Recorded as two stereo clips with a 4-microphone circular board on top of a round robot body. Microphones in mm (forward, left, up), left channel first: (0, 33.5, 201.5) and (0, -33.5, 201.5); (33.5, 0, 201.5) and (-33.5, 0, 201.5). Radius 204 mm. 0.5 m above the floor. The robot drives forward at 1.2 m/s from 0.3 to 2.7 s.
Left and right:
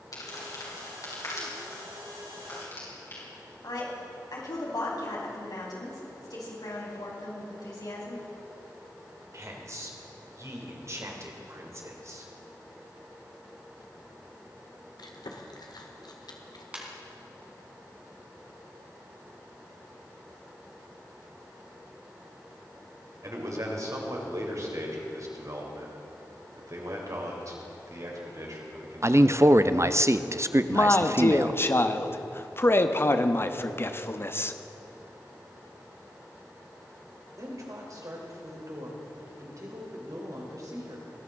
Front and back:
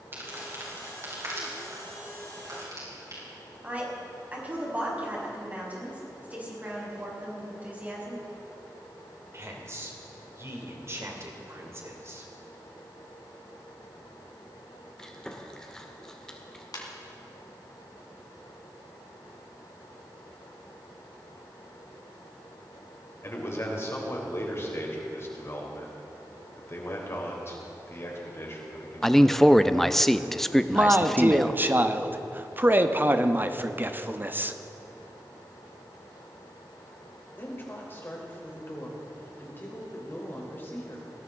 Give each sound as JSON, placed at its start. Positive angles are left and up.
{"t": 0.1, "sound": "crumpling", "azimuth_deg": 120, "distance_m": 4.5}
{"t": 3.6, "sound": "a woman speaking", "azimuth_deg": 115, "distance_m": 5.0}
{"t": 9.3, "sound": "a woman speaking", "azimuth_deg": -135, "distance_m": 2.5}
{"t": 15.0, "sound": "chewing", "azimuth_deg": 80, "distance_m": 1.7}
{"t": 16.7, "sound": "a ringtone", "azimuth_deg": -15, "distance_m": 3.0}
{"t": 23.2, "sound": "a man speaking", "azimuth_deg": -50, "distance_m": 3.0}
{"t": 29.0, "sound": "a man speaking", "azimuth_deg": -85, "distance_m": 0.8}
{"t": 30.7, "sound": "a man speaking", "azimuth_deg": 130, "distance_m": 1.2}
{"t": 37.4, "sound": "a woman speaking", "azimuth_deg": -55, "distance_m": 3.5}